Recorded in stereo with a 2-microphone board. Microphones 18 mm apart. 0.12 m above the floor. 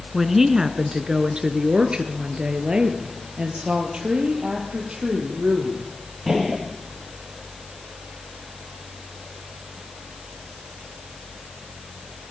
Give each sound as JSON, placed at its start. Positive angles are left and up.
{"t": 0.1, "sound": "a woman speaking", "side_deg": -15, "distance_m": 1.4}
{"t": 6.3, "sound": "a gunshot", "side_deg": -10, "distance_m": 7.0}